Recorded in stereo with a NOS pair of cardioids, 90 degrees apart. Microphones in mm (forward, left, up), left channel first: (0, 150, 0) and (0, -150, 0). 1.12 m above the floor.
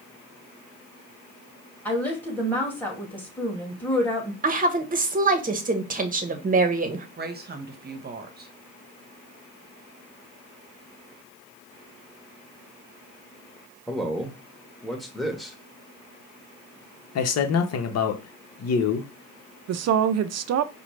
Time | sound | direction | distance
1.9 | a woman speaking | 5° left | 2 m
4.4 | a woman speaking | 30° right | 1.0 m
7.2 | a woman speaking | 35° right | 1.0 m
13.9 | a man speaking | straight ahead | 1.3 m
17.1 | a man speaking | 55° left | 1.0 m
19.7 | a woman speaking | 60° right | 0.6 m